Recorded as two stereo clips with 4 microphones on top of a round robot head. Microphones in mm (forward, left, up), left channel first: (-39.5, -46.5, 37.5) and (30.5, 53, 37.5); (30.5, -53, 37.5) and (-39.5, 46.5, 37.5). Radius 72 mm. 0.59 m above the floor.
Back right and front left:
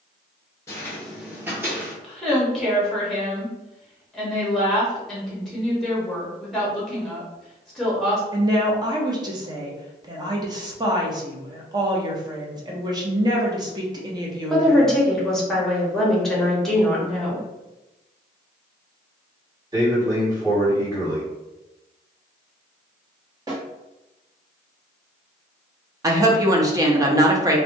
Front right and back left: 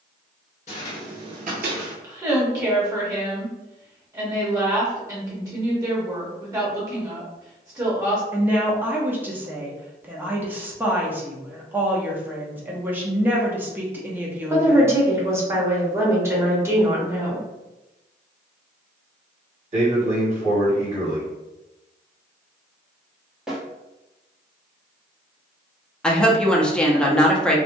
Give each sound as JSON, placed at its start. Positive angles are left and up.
{"t": 0.7, "sound": "footsteps", "azimuth_deg": -65, "distance_m": 0.7}
{"t": 2.0, "sound": "a woman speaking", "azimuth_deg": 150, "distance_m": 1.0}
{"t": 8.3, "sound": "a woman speaking", "azimuth_deg": 65, "distance_m": 0.7}
{"t": 14.5, "sound": "a woman speaking", "azimuth_deg": 155, "distance_m": 0.9}
{"t": 19.7, "sound": "a man speaking", "azimuth_deg": 105, "distance_m": 1.9}
{"t": 23.5, "sound": "a snare drum", "azimuth_deg": 45, "distance_m": 1.3}
{"t": 26.0, "sound": "a woman speaking", "azimuth_deg": 25, "distance_m": 0.6}